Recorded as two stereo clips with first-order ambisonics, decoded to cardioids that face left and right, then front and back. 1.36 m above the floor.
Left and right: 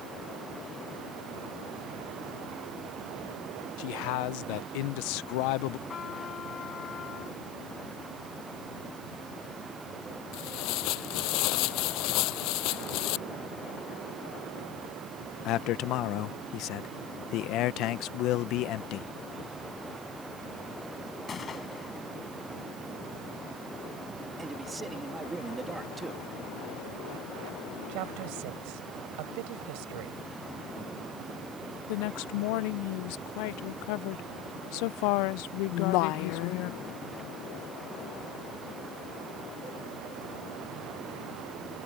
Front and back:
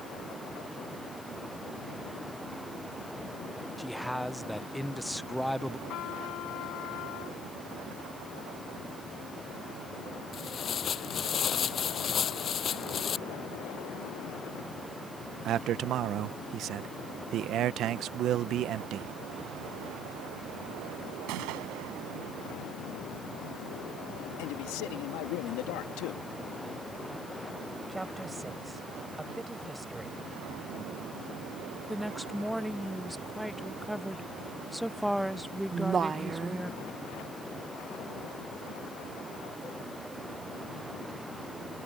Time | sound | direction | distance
3.8 | a man speaking | 90° left | ?
5.9 | a trumpet | 30° left | ?
10.3 | tearing paper | 65° left | ?
15.4 | a man speaking | 130° left | ?
21.3 | a gunshot | 155° left | ?
24.4 | a man speaking | 15° right | ?
27.9 | a woman speaking | 95° right | ?
31.9 | a woman speaking | 90° left | ?
35.7 | a woman speaking | 110° left | ?